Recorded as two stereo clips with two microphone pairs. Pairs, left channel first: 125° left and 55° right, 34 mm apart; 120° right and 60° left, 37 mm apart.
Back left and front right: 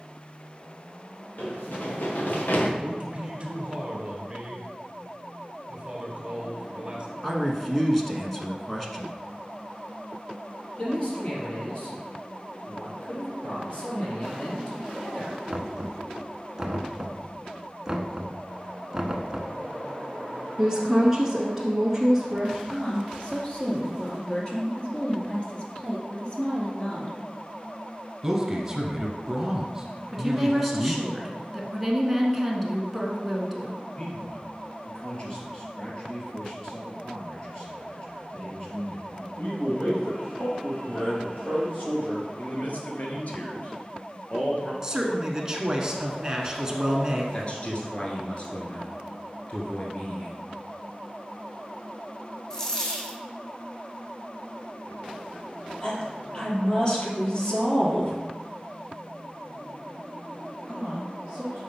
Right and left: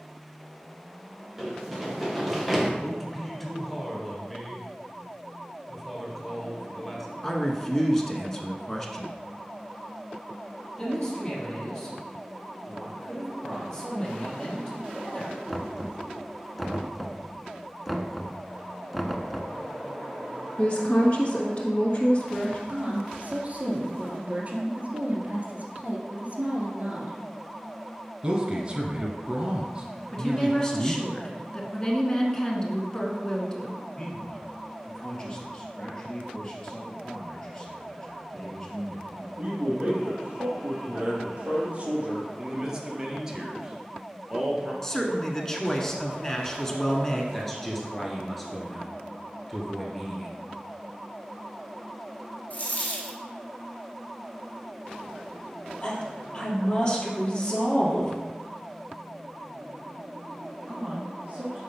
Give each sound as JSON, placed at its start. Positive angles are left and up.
{"t": 1.4, "sound": "running footsteps", "azimuth_deg": 145, "distance_m": 3.0}
{"t": 2.8, "sound": "a man speaking", "azimuth_deg": -40, "distance_m": 1.4}
{"t": 7.2, "sound": "a man speaking", "azimuth_deg": -175, "distance_m": 1.1}
{"t": 10.8, "sound": "a man speaking", "azimuth_deg": 170, "distance_m": 3.5}
{"t": 15.5, "sound": "knocking", "azimuth_deg": -30, "distance_m": 0.7}
{"t": 20.6, "sound": "a woman speaking", "azimuth_deg": -135, "distance_m": 1.6}
{"t": 22.7, "sound": "a woman speaking", "azimuth_deg": 90, "distance_m": 2.0}
{"t": 28.2, "sound": "a man speaking", "azimuth_deg": 15, "distance_m": 1.6}
{"t": 30.1, "sound": "a woman speaking", "azimuth_deg": -150, "distance_m": 1.4}
{"t": 34.0, "sound": "a man speaking", "azimuth_deg": 175, "distance_m": 2.5}
{"t": 39.4, "sound": "a man speaking", "azimuth_deg": 110, "distance_m": 3.5}
{"t": 42.4, "sound": "a man speaking", "azimuth_deg": 130, "distance_m": 1.7}
{"t": 44.8, "sound": "a man speaking", "azimuth_deg": -80, "distance_m": 1.1}
{"t": 47.3, "sound": "a man speaking", "azimuth_deg": 155, "distance_m": 1.7}
{"t": 52.5, "sound": "a dropped coin", "azimuth_deg": -165, "distance_m": 1.6}
{"t": 55.8, "sound": "a woman speaking", "azimuth_deg": 180, "distance_m": 3.0}
{"t": 60.7, "sound": "a woman speaking", "azimuth_deg": 95, "distance_m": 2.5}